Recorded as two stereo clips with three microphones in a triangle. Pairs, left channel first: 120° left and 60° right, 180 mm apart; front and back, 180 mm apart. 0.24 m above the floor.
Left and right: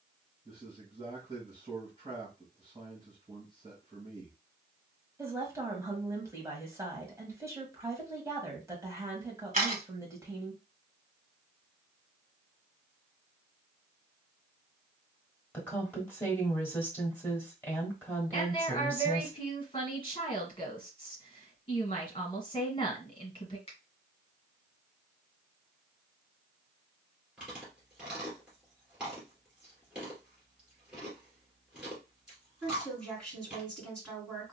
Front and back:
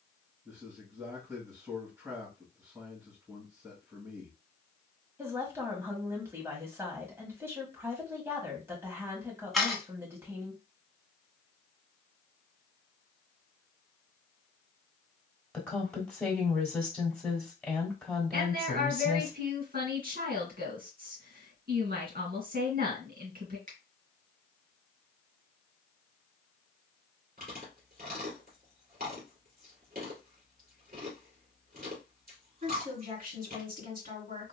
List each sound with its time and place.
0.5 s a man speaking: 120° right, 1.5 m
5.2 s a woman speaking: 115° right, 1.4 m
9.5 s a camera shutter: 90° right, 1.7 m
15.5 s a woman speaking: 60° left, 1.2 m
18.3 s a woman speaking: 175° left, 2.5 m
23.7 s a finger snap: 170° left, 2 m
27.4 s chewing: 145° right, 2.5 m
32.6 s a woman speaking: 155° right, 3 m